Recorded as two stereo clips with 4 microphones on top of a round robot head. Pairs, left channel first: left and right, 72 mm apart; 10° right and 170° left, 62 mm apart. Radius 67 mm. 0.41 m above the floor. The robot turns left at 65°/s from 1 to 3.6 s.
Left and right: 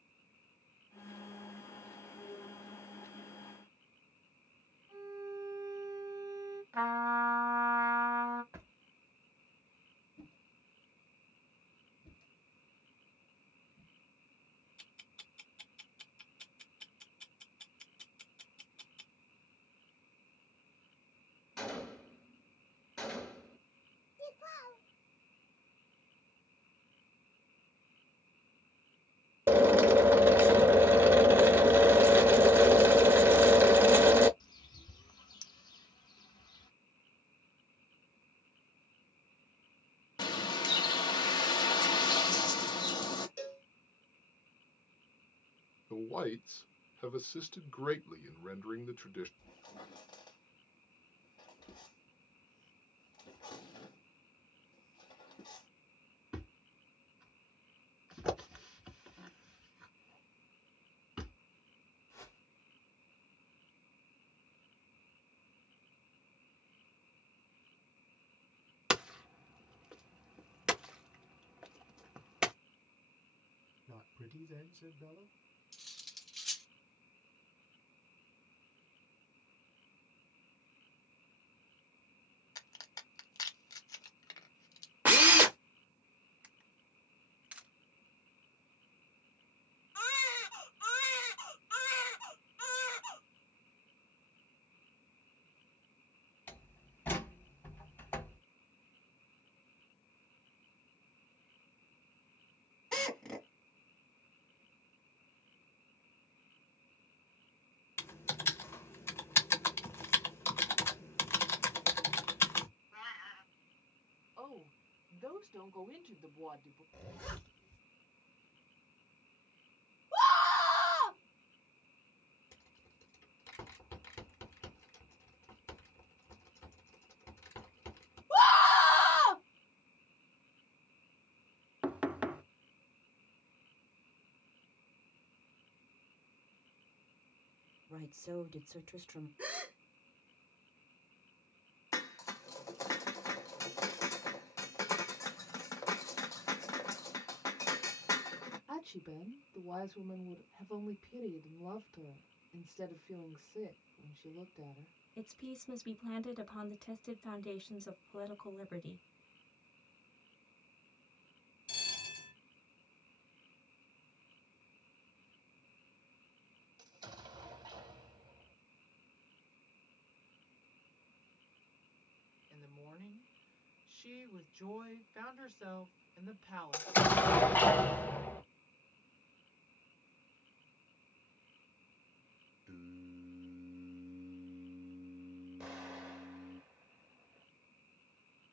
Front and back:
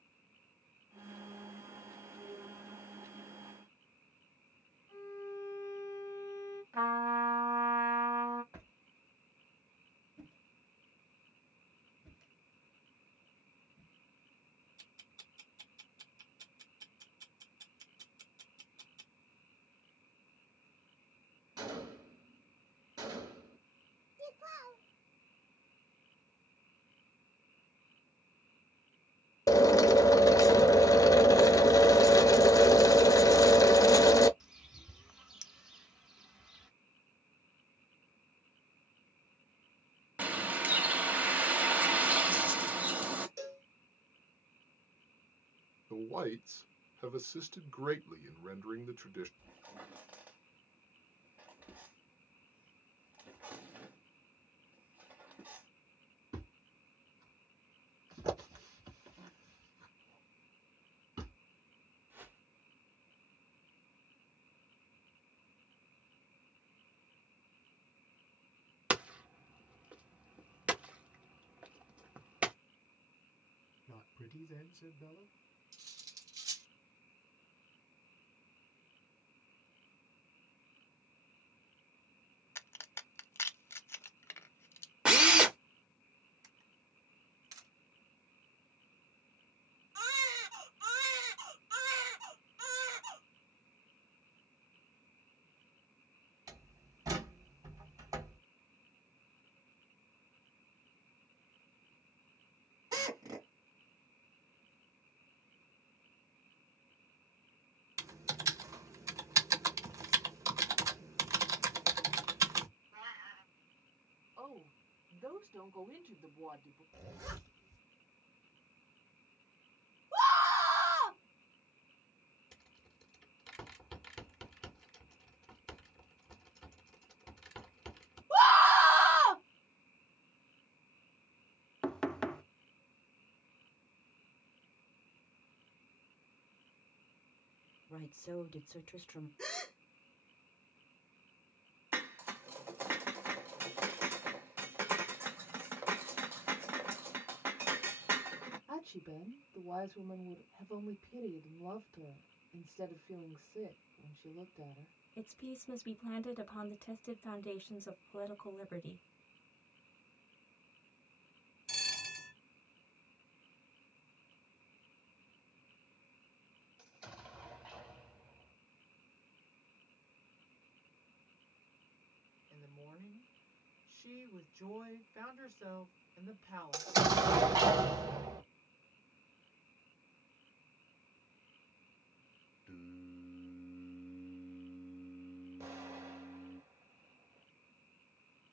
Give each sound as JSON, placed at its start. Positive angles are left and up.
{"t": 4.9, "sound": "a violin", "azimuth_deg": -50, "distance_m": 0.6}
{"t": 6.7, "sound": "a trumpet", "azimuth_deg": -145, "distance_m": 1.7}
{"t": 8.5, "sound": "a drawer", "azimuth_deg": -145, "distance_m": 1.2}
{"t": 10.2, "sound": "a whoosh", "azimuth_deg": 90, "distance_m": 1.3}
{"t": 14.8, "sound": "ticking", "azimuth_deg": 165, "distance_m": 1.1}
{"t": 21.6, "sound": "a gunshot", "azimuth_deg": 170, "distance_m": 1.8}
{"t": 24.2, "sound": "a child speaking", "azimuth_deg": 140, "distance_m": 1.2}
{"t": 29.5, "sound": "a drill", "azimuth_deg": -30, "distance_m": 0.5}
{"t": 34.4, "sound": "a bird", "azimuth_deg": 90, "distance_m": 1.0}
{"t": 40.2, "sound": "a bird", "azimuth_deg": 105, "distance_m": 0.9}
{"t": 43.4, "sound": "a cowbell", "azimuth_deg": 160, "distance_m": 2.0}
{"t": 45.9, "sound": "a man speaking", "azimuth_deg": 145, "distance_m": 1.0}
{"t": 49.4, "sound": "a squeak", "azimuth_deg": 105, "distance_m": 0.9}
{"t": 56.3, "sound": "a thud", "azimuth_deg": -170, "distance_m": 1.6}
{"t": 62.1, "sound": "a whoosh", "azimuth_deg": 125, "distance_m": 1.4}
{"t": 68.9, "sound": "hammering", "azimuth_deg": -155, "distance_m": 0.8}
{"t": 73.9, "sound": "a man speaking", "azimuth_deg": -50, "distance_m": 1.3}
{"t": 75.7, "sound": "cutlery clinking", "azimuth_deg": 180, "distance_m": 1.0}
{"t": 82.5, "sound": "a crack", "azimuth_deg": 40, "distance_m": 0.5}
{"t": 85.0, "sound": "a drill", "azimuth_deg": -130, "distance_m": 1.4}
{"t": 86.4, "sound": "a camera shutter", "azimuth_deg": -160, "distance_m": 0.9}
{"t": 90.0, "sound": "a baby crying", "azimuth_deg": 155, "distance_m": 1.3}
{"t": 96.5, "sound": "a door slam", "azimuth_deg": 155, "distance_m": 2.0}
{"t": 102.9, "sound": "a drill", "azimuth_deg": 170, "distance_m": 1.9}
{"t": 108.0, "sound": "typing on a keyboard", "azimuth_deg": 145, "distance_m": 0.8}
{"t": 112.9, "sound": "a cat meowing", "azimuth_deg": 175, "distance_m": 1.6}
{"t": 114.4, "sound": "a woman speaking", "azimuth_deg": -150, "distance_m": 1.4}
{"t": 116.9, "sound": "a zipper", "azimuth_deg": 160, "distance_m": 2.0}
{"t": 120.1, "sound": "a scream", "azimuth_deg": 150, "distance_m": 1.7}
{"t": 122.5, "sound": "a rattle", "azimuth_deg": 70, "distance_m": 1.8}
{"t": 128.3, "sound": "a scream", "azimuth_deg": 135, "distance_m": 1.6}
{"t": 131.8, "sound": "knocking", "azimuth_deg": -60, "distance_m": 0.5}
{"t": 137.9, "sound": "a woman speaking", "azimuth_deg": -60, "distance_m": 1.0}
{"t": 139.4, "sound": "a gasp", "azimuth_deg": -65, "distance_m": 0.6}
{"t": 141.9, "sound": "dishes clattering", "azimuth_deg": 125, "distance_m": 0.8}
{"t": 148.7, "sound": "a woman speaking", "azimuth_deg": -165, "distance_m": 1.8}
{"t": 155.2, "sound": "a woman speaking", "azimuth_deg": 15, "distance_m": 1.1}
{"t": 161.7, "sound": "a bell", "azimuth_deg": 80, "distance_m": 1.4}
{"t": 166.8, "sound": "an explosion", "azimuth_deg": -115, "distance_m": 0.8}
{"t": 172.5, "sound": "a woman speaking", "azimuth_deg": -160, "distance_m": 1.8}
{"t": 176.7, "sound": "an explosion", "azimuth_deg": 155, "distance_m": 0.8}
{"t": 182.7, "sound": "singing", "azimuth_deg": -75, "distance_m": 0.9}
{"t": 185.6, "sound": "an explosion", "azimuth_deg": -165, "distance_m": 2.0}